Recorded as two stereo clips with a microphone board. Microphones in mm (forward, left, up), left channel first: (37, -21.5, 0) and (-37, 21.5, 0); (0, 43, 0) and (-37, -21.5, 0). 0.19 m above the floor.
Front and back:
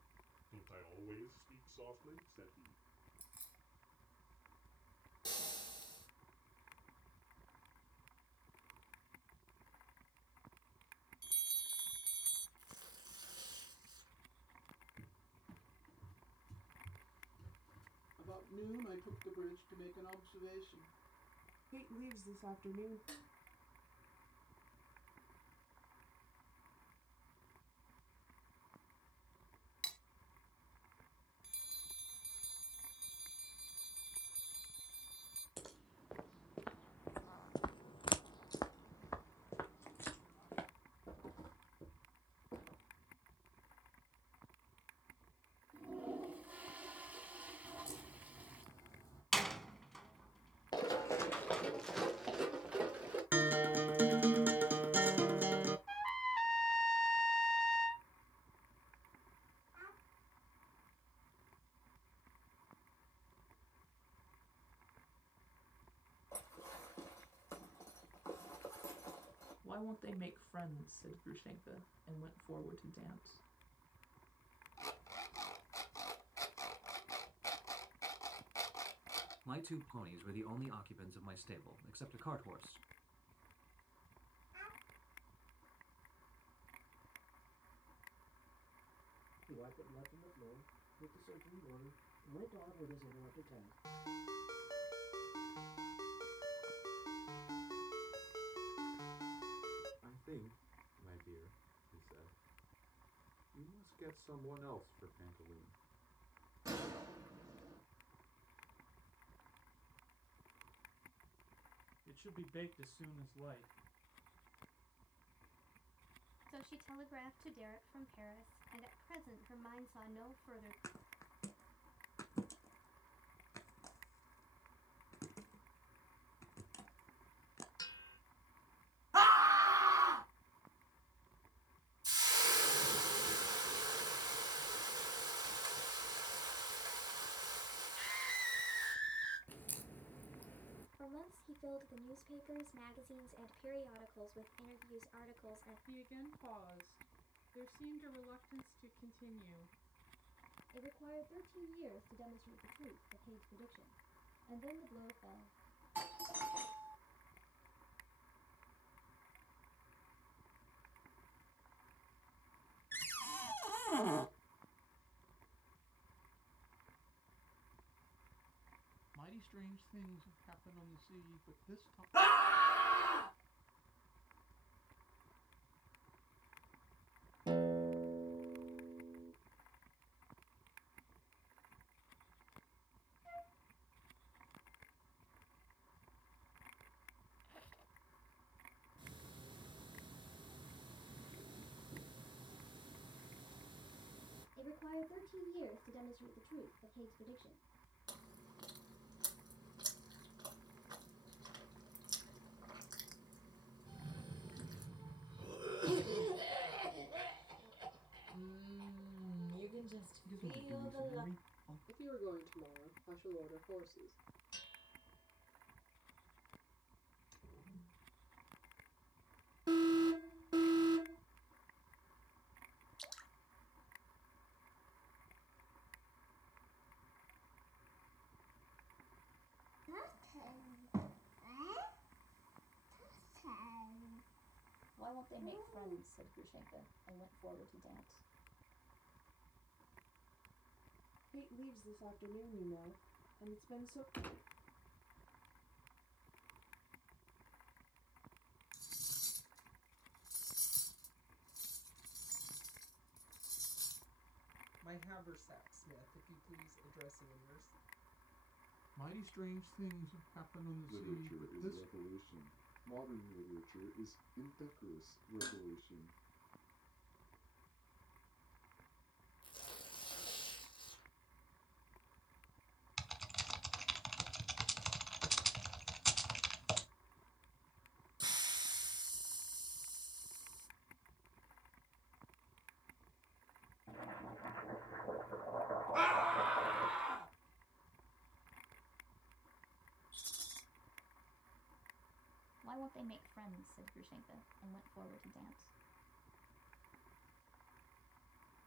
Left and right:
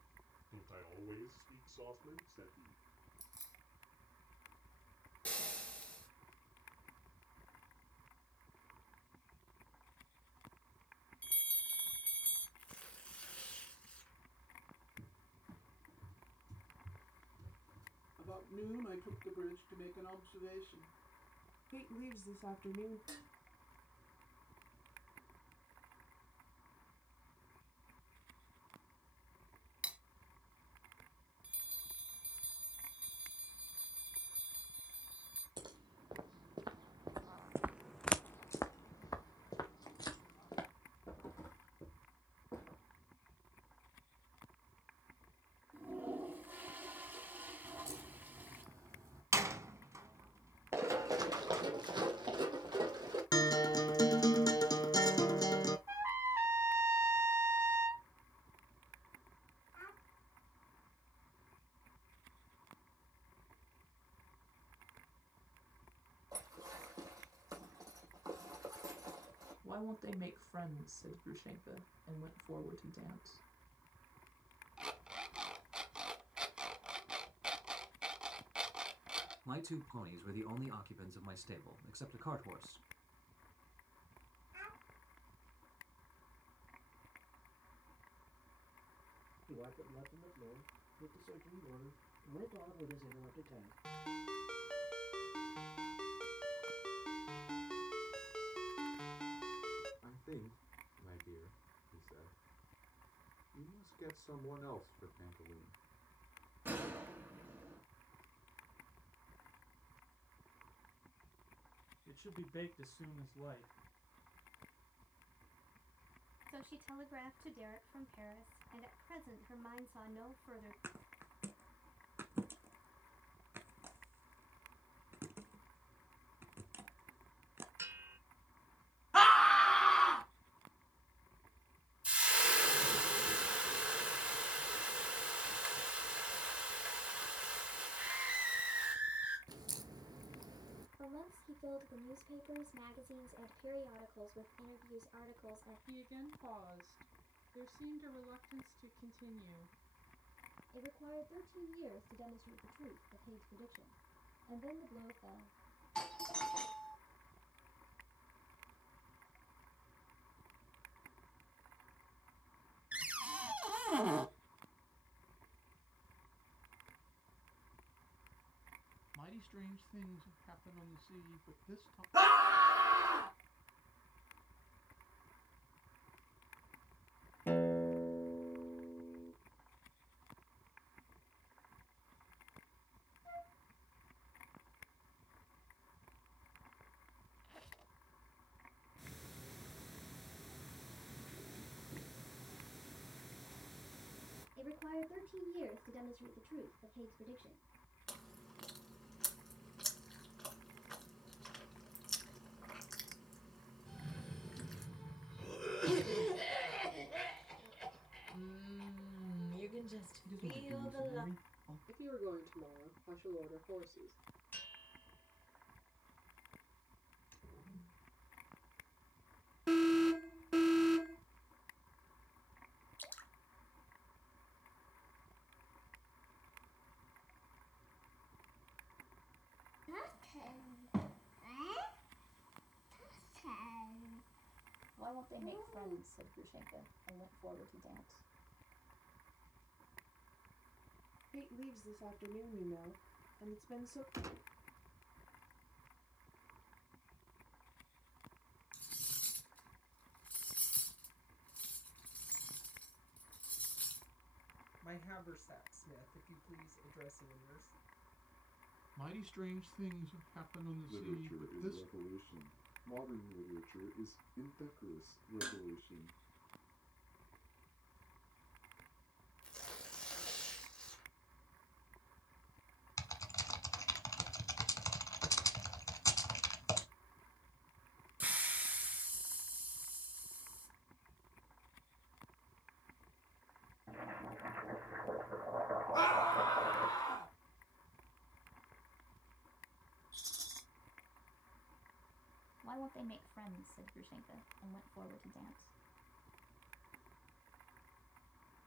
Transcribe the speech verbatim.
Don't I always speak softly? Said he. About noon, I took the bridge to make an observation. Kate leaves this afternoon. Why won't they make friends, said Grushenka, and went forward to dance. My two ponies were the only occupants of my stable, except a cart horse. The wife had left on the floor, put the surgeon in order, and went on with his interrupted task. I think, my dear, he said, you must get someone else for Pantaloon. It should be baked as soon as light. So she telegraphed to Derek from Paris, and at present her mind saw no further... He filled the newspapers, magazines, and periodicals with interviews, articles, and... He again paused. There seemed a reluctance to continue. It required thirteen years to demonstrate the truth of Haig's prediction, and then the blow fell. Mighty strange things have happened on the sea, but this time... Ah! It required thirteen years to demonstrate the truth of Haig's prediction. Just feel the love. If you are going tomorrow, I shall order horses. Why won't they make friends, said Grushenka, and went forward to dance. Kate leaves this afternoon, you know, and it's been so... My haversack, Smith, if you please address yours. Mighty strange things have happened on the literature sea. Literature is this... revolution. Modern literature is indecorous revolution. Why won't they make friends, said Grushenka, and went forward to dance.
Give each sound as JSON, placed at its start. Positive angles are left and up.
{"t": 0.5, "sound": "a man speaking", "azimuth_deg": -155, "distance_m": 4.5}
{"t": 3.2, "sound": "keys jangling", "azimuth_deg": -145, "distance_m": 2.0}
{"t": 5.2, "sound": "frying", "azimuth_deg": -10, "distance_m": 2.5}
{"t": 11.2, "sound": "a bell", "azimuth_deg": 130, "distance_m": 0.6}
{"t": 12.6, "sound": "tearing paper", "azimuth_deg": 130, "distance_m": 1.9}
{"t": 15.0, "sound": "a cupboard door", "azimuth_deg": -115, "distance_m": 2.5}
{"t": 18.2, "sound": "a man speaking", "azimuth_deg": 5, "distance_m": 4.5}
{"t": 21.7, "sound": "a woman speaking", "azimuth_deg": 105, "distance_m": 1.9}
{"t": 23.1, "sound": "dishes clattering", "azimuth_deg": -105, "distance_m": 3.0}
{"t": 29.8, "sound": "cutlery clinking", "azimuth_deg": -90, "distance_m": 0.6}
{"t": 31.4, "sound": "a bell", "azimuth_deg": -140, "distance_m": 1.2}
{"t": 35.6, "sound": "footsteps", "azimuth_deg": -120, "distance_m": 2.0}
{"t": 41.1, "sound": "a thud", "azimuth_deg": 15, "distance_m": 3.0}
{"t": 45.7, "sound": "a toilet flushing", "azimuth_deg": -155, "distance_m": 1.1}
{"t": 47.6, "sound": "a crack", "azimuth_deg": -80, "distance_m": 5.5}
{"t": 49.3, "sound": "a door slam", "azimuth_deg": -115, "distance_m": 0.9}
{"t": 50.7, "sound": "running footsteps", "azimuth_deg": -65, "distance_m": 1.9}
{"t": 53.3, "sound": "a guitar", "azimuth_deg": 80, "distance_m": 0.9}
{"t": 55.9, "sound": "a trumpet", "azimuth_deg": -110, "distance_m": 1.4}
{"t": 59.7, "sound": "a child speaking", "azimuth_deg": 105, "distance_m": 1.8}
{"t": 66.3, "sound": "dishes clattering", "azimuth_deg": -85, "distance_m": 4.5}
{"t": 69.6, "sound": "a woman speaking", "azimuth_deg": -95, "distance_m": 3.0}
{"t": 74.8, "sound": "an alarm clock", "azimuth_deg": -50, "distance_m": 0.8}
{"t": 79.5, "sound": "a man speaking", "azimuth_deg": -150, "distance_m": 1.8}
{"t": 84.5, "sound": "a child speaking", "azimuth_deg": -165, "distance_m": 3.5}
{"t": 89.5, "sound": "a man speaking", "azimuth_deg": -60, "distance_m": 4.0}
{"t": 93.8, "sound": "a ringtone", "azimuth_deg": -15, "distance_m": 0.6}
{"t": 100.0, "sound": "a man speaking", "azimuth_deg": 95, "distance_m": 3.5}
{"t": 106.7, "sound": "a gunshot", "azimuth_deg": -170, "distance_m": 2.5}
{"t": 112.1, "sound": "a man speaking", "azimuth_deg": 25, "distance_m": 2.5}
{"t": 116.5, "sound": "a woman speaking", "azimuth_deg": -150, "distance_m": 1.3}
{"t": 120.8, "sound": "a thud", "azimuth_deg": -70, "distance_m": 0.8}
{"t": 127.8, "sound": "a bell", "azimuth_deg": -70, "distance_m": 0.5}
{"t": 129.1, "sound": "a scream", "azimuth_deg": 135, "distance_m": 1.3}
{"t": 132.0, "sound": "frying", "azimuth_deg": 170, "distance_m": 3.0}
{"t": 137.9, "sound": "a scream", "azimuth_deg": -90, "distance_m": 1.5}
{"t": 139.5, "sound": "a crack", "azimuth_deg": -100, "distance_m": 0.7}
{"t": 141.0, "sound": "a woman speaking", "azimuth_deg": -115, "distance_m": 3.0}
{"t": 145.9, "sound": "a woman speaking", "azimuth_deg": -90, "distance_m": 2.5}
{"t": 150.7, "sound": "a woman speaking", "azimuth_deg": -145, "distance_m": 3.5}
{"t": 155.9, "sound": "a doorbell", "azimuth_deg": 120, "distance_m": 1.5}
{"t": 162.9, "sound": "a cupboard door", "azimuth_deg": -65, "distance_m": 0.8}
{"t": 169.2, "sound": "a man speaking", "azimuth_deg": 20, "distance_m": 1.0}
{"t": 172.1, "sound": "a scream", "azimuth_deg": -85, "distance_m": 4.0}
{"t": 177.5, "sound": "a guitar", "azimuth_deg": 125, "distance_m": 0.9}
{"t": 183.2, "sound": "a flute", "azimuth_deg": 65, "distance_m": 2.5}
{"t": 187.4, "sound": "a squeak", "azimuth_deg": -5, "distance_m": 0.9}
{"t": 189.0, "sound": "ticking", "azimuth_deg": 150, "distance_m": 1.2}
{"t": 194.6, "sound": "a woman speaking", "azimuth_deg": -60, "distance_m": 3.0}
{"t": 198.1, "sound": "chewing", "azimuth_deg": 145, "distance_m": 1.9}
{"t": 203.9, "sound": "a cough", "azimuth_deg": 140, "distance_m": 2.5}
{"t": 210.2, "sound": "a man speaking", "azimuth_deg": -85, "distance_m": 1.8}
{"t": 211.9, "sound": "a woman speaking", "azimuth_deg": -80, "distance_m": 5.0}
{"t": 214.5, "sound": "a bell", "azimuth_deg": 0, "distance_m": 4.5}
{"t": 217.4, "sound": "a splash", "azimuth_deg": 0, "distance_m": 3.5}
{"t": 219.7, "sound": "an alarm", "azimuth_deg": 155, "distance_m": 1.9}
{"t": 223.0, "sound": "dripping", "azimuth_deg": 45, "distance_m": 0.7}
{"t": 229.9, "sound": "a child speaking", "azimuth_deg": 155, "distance_m": 1.1}
{"t": 235.0, "sound": "a woman speaking", "azimuth_deg": -75, "distance_m": 5.0}
{"t": 241.3, "sound": "a woman speaking", "azimuth_deg": -35, "distance_m": 3.5}
{"t": 244.1, "sound": "a gunshot", "azimuth_deg": -95, "distance_m": 1.1}
{"t": 248.7, "sound": "cutlery clinking", "azimuth_deg": -5, "distance_m": 1.2}
{"t": 254.8, "sound": "a woman speaking", "azimuth_deg": 110, "distance_m": 3.0}
{"t": 259.0, "sound": "a man speaking", "azimuth_deg": -45, "distance_m": 1.6}
{"t": 260.9, "sound": "a man speaking", "azimuth_deg": 10, "distance_m": 4.5}
{"t": 265.4, "sound": "dishes clattering", "azimuth_deg": -45, "distance_m": 1.4}
{"t": 269.4, "sound": "tearing paper", "azimuth_deg": -15, "distance_m": 1.9}
{"t": 273.0, "sound": "typing on a keyboard", "azimuth_deg": 55, "distance_m": 0.9}
{"t": 278.2, "sound": "a hiss", "azimuth_deg": 175, "distance_m": 1.5}
{"t": 283.9, "sound": "boiling", "azimuth_deg": -60, "distance_m": 4.5}
{"t": 285.9, "sound": "a scream", "azimuth_deg": 70, "distance_m": 2.0}
{"t": 290.1, "sound": "a rattle", "azimuth_deg": -90, "distance_m": 3.0}
{"t": 292.6, "sound": "a woman speaking", "azimuth_deg": 90, "distance_m": 1.1}